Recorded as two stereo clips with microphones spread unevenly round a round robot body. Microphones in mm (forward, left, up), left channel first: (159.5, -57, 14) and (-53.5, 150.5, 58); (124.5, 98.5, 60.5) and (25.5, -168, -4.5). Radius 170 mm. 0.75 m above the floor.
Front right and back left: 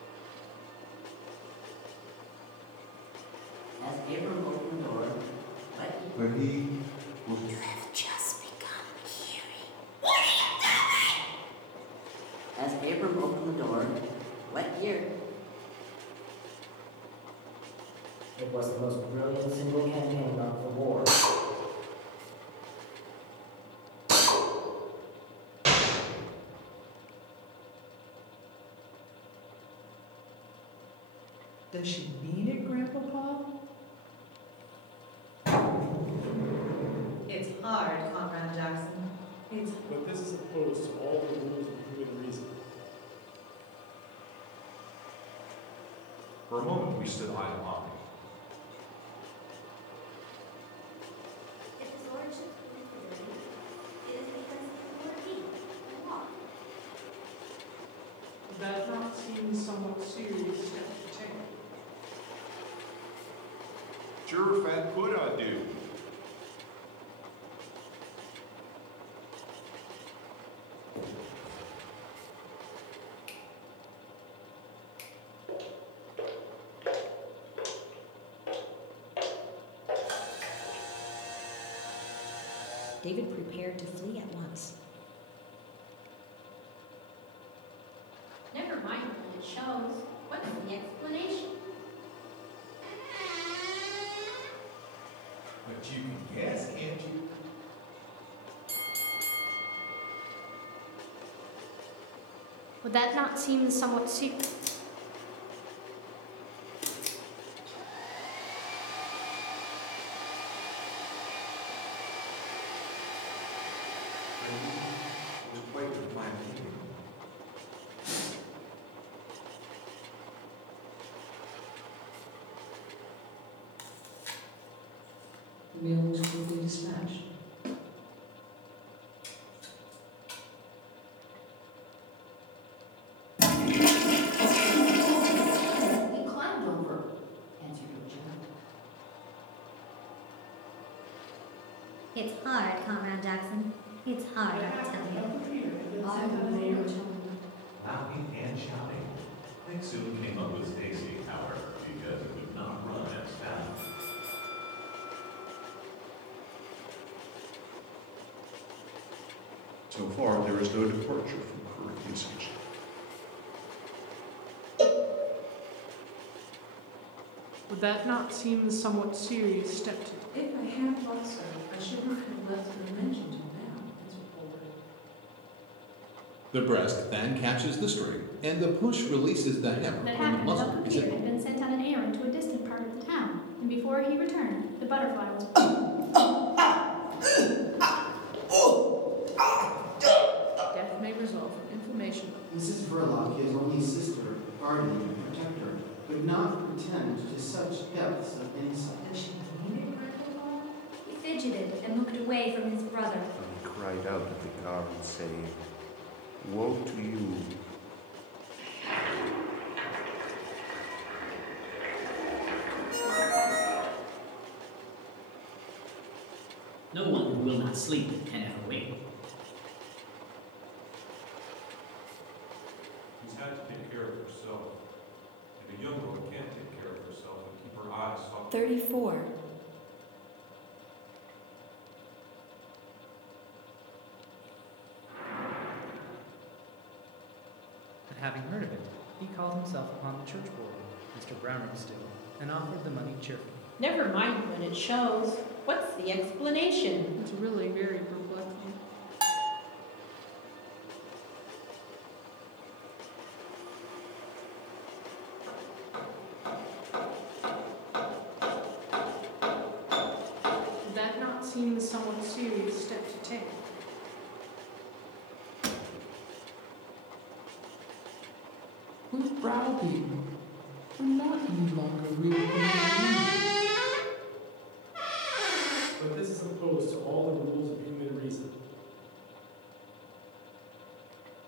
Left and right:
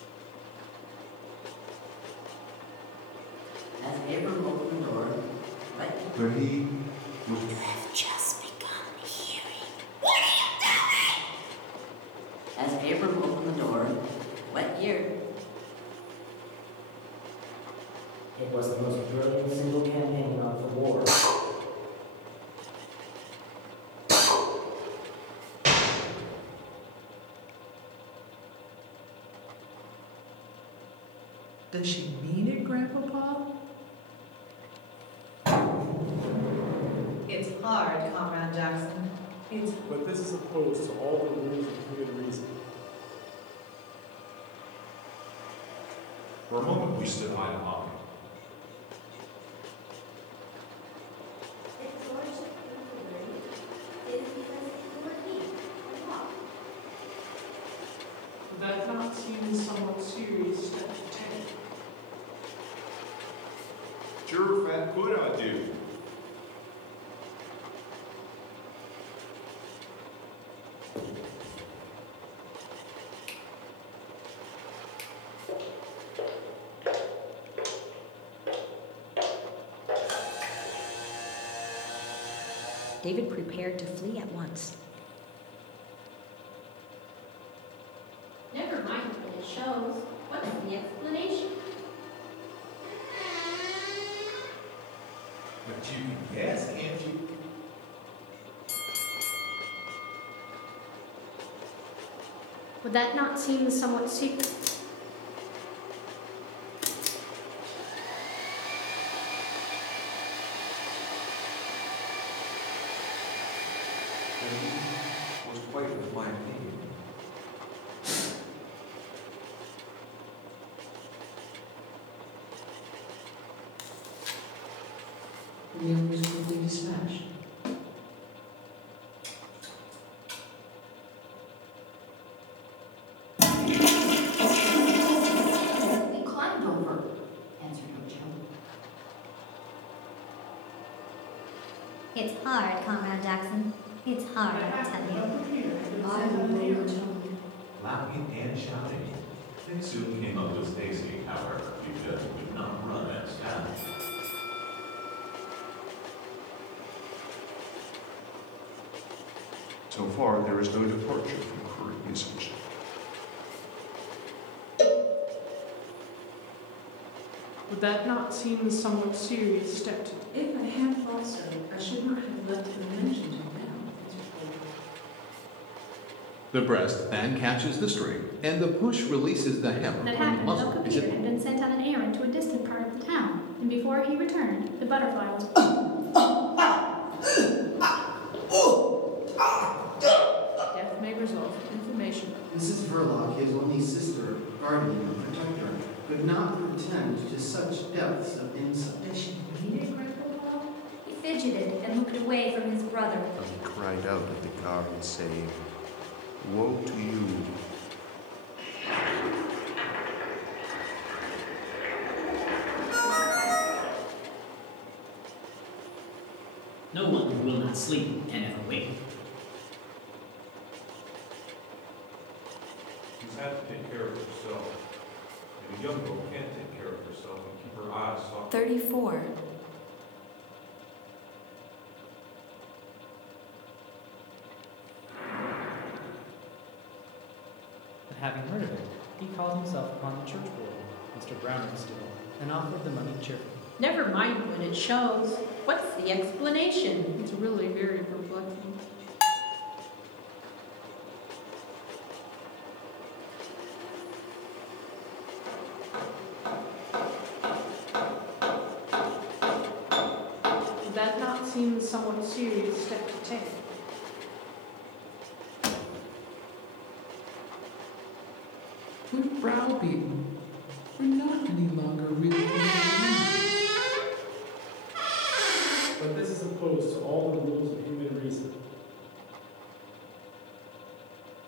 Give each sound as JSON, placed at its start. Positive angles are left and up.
{"t": 3.8, "sound": "a man speaking", "azimuth_deg": -150, "distance_m": 2.5}
{"t": 6.2, "sound": "a man speaking", "azimuth_deg": -120, "distance_m": 1.5}
{"t": 7.5, "sound": "whispering", "azimuth_deg": -75, "distance_m": 0.6}
{"t": 10.0, "sound": "a shout", "azimuth_deg": -70, "distance_m": 1.5}
{"t": 12.6, "sound": "a man speaking", "azimuth_deg": 55, "distance_m": 1.4}
{"t": 18.4, "sound": "a man speaking", "azimuth_deg": -155, "distance_m": 2.5}
{"t": 21.1, "sound": "a drill", "azimuth_deg": -175, "distance_m": 1.0}
{"t": 25.6, "sound": "an explosion", "azimuth_deg": 175, "distance_m": 0.5}
{"t": 31.7, "sound": "a woman speaking", "azimuth_deg": -105, "distance_m": 0.8}
{"t": 35.5, "sound": "a sliding door", "azimuth_deg": -110, "distance_m": 1.8}
{"t": 37.3, "sound": "a woman speaking", "azimuth_deg": 5, "distance_m": 2.5}
{"t": 39.9, "sound": "a man speaking", "azimuth_deg": -60, "distance_m": 1.0}
{"t": 46.5, "sound": "a man speaking", "azimuth_deg": -115, "distance_m": 1.1}
{"t": 51.8, "sound": "a woman speaking", "azimuth_deg": 170, "distance_m": 1.5}
{"t": 58.5, "sound": "a woman speaking", "azimuth_deg": -135, "distance_m": 1.6}
{"t": 64.3, "sound": "a man speaking", "azimuth_deg": 115, "distance_m": 1.0}
{"t": 71.0, "sound": "a finger snap", "azimuth_deg": -25, "distance_m": 1.1}
{"t": 75.5, "sound": "footsteps", "azimuth_deg": 115, "distance_m": 1.1}
{"t": 80.0, "sound": "a camera shutter", "azimuth_deg": -165, "distance_m": 1.2}
{"t": 83.0, "sound": "a woman speaking", "azimuth_deg": -40, "distance_m": 0.6}
{"t": 88.5, "sound": "a woman speaking", "azimuth_deg": 180, "distance_m": 2.5}
{"t": 90.4, "sound": "a snare drum", "azimuth_deg": 20, "distance_m": 2.5}
{"t": 92.8, "sound": "a squeak", "azimuth_deg": 175, "distance_m": 0.7}
{"t": 95.7, "sound": "a man speaking", "azimuth_deg": -60, "distance_m": 2.5}
{"t": 98.7, "sound": "a bell", "azimuth_deg": 70, "distance_m": 0.9}
{"t": 102.8, "sound": "a woman speaking", "azimuth_deg": 125, "distance_m": 0.6}
{"t": 104.4, "sound": "a camera shutter", "azimuth_deg": 25, "distance_m": 0.8}
{"t": 107.6, "sound": "a hair dryer", "azimuth_deg": -130, "distance_m": 1.0}
{"t": 114.4, "sound": "a man speaking", "azimuth_deg": -5, "distance_m": 2.0}
{"t": 118.0, "sound": "breathing", "azimuth_deg": -20, "distance_m": 1.8}
{"t": 123.8, "sound": "chewing", "azimuth_deg": 40, "distance_m": 0.9}
{"t": 125.7, "sound": "a woman speaking", "azimuth_deg": -170, "distance_m": 2.5}
{"t": 127.7, "sound": "a snare drum", "azimuth_deg": 70, "distance_m": 0.9}
{"t": 129.0, "sound": "a splash", "azimuth_deg": -65, "distance_m": 2.0}
{"t": 133.4, "sound": "a toilet flushing", "azimuth_deg": -5, "distance_m": 0.8}
{"t": 136.1, "sound": "a woman speaking", "azimuth_deg": -115, "distance_m": 1.9}
{"t": 142.2, "sound": "a woman speaking", "azimuth_deg": 85, "distance_m": 0.7}
{"t": 144.5, "sound": "a woman speaking", "azimuth_deg": -155, "distance_m": 1.3}
{"t": 146.0, "sound": "a woman speaking", "azimuth_deg": -60, "distance_m": 2.5}
{"t": 147.8, "sound": "a man speaking", "azimuth_deg": -115, "distance_m": 2.5}
{"t": 153.8, "sound": "a bell", "azimuth_deg": -125, "distance_m": 2.5}
{"t": 159.9, "sound": "a man speaking", "azimuth_deg": 70, "distance_m": 0.9}
{"t": 164.8, "sound": "a cowbell", "azimuth_deg": 80, "distance_m": 1.0}
{"t": 167.7, "sound": "a woman speaking", "azimuth_deg": 105, "distance_m": 0.6}
{"t": 170.3, "sound": "a woman speaking", "azimuth_deg": -80, "distance_m": 1.6}
{"t": 176.5, "sound": "a man speaking", "azimuth_deg": -160, "distance_m": 0.7}
{"t": 180.0, "sound": "a woman speaking", "azimuth_deg": -75, "distance_m": 1.2}
{"t": 185.6, "sound": "a shout", "azimuth_deg": 150, "distance_m": 1.3}
{"t": 190.7, "sound": "a woman speaking", "azimuth_deg": 120, "distance_m": 0.7}
{"t": 192.5, "sound": "a man speaking", "azimuth_deg": -155, "distance_m": 1.8}
{"t": 199.0, "sound": "a woman speaking", "azimuth_deg": -60, "distance_m": 2.0}
{"t": 201.1, "sound": "a woman speaking", "azimuth_deg": 10, "distance_m": 1.6}
{"t": 203.4, "sound": "a man speaking", "azimuth_deg": 30, "distance_m": 0.6}
{"t": 208.6, "sound": "a toilet flushing", "azimuth_deg": 140, "distance_m": 1.8}
{"t": 212.9, "sound": "a ringtone", "azimuth_deg": -155, "distance_m": 1.1}
{"t": 216.9, "sound": "a man speaking", "azimuth_deg": 105, "distance_m": 1.0}
{"t": 223.2, "sound": "a man speaking", "azimuth_deg": 165, "distance_m": 1.9}
{"t": 228.5, "sound": "a woman speaking", "azimuth_deg": 65, "distance_m": 0.7}
{"t": 235.1, "sound": "a whoosh", "azimuth_deg": 160, "distance_m": 1.9}
{"t": 238.1, "sound": "a man speaking", "azimuth_deg": 135, "distance_m": 0.6}
{"t": 243.8, "sound": "a woman speaking", "azimuth_deg": 15, "distance_m": 1.2}
{"t": 247.2, "sound": "a woman speaking", "azimuth_deg": 110, "distance_m": 0.6}
{"t": 249.2, "sound": "a bell", "azimuth_deg": 60, "distance_m": 0.6}
{"t": 255.5, "sound": "hammering", "azimuth_deg": -90, "distance_m": 1.8}
{"t": 260.8, "sound": "a woman speaking", "azimuth_deg": -175, "distance_m": 0.9}
{"t": 265.6, "sound": "a pop", "azimuth_deg": 80, "distance_m": 0.6}
{"t": 269.1, "sound": "a woman speaking", "azimuth_deg": 60, "distance_m": 0.8}
{"t": 272.3, "sound": "a squeak", "azimuth_deg": -125, "distance_m": 0.5}
{"t": 276.0, "sound": "a man speaking", "azimuth_deg": 170, "distance_m": 1.5}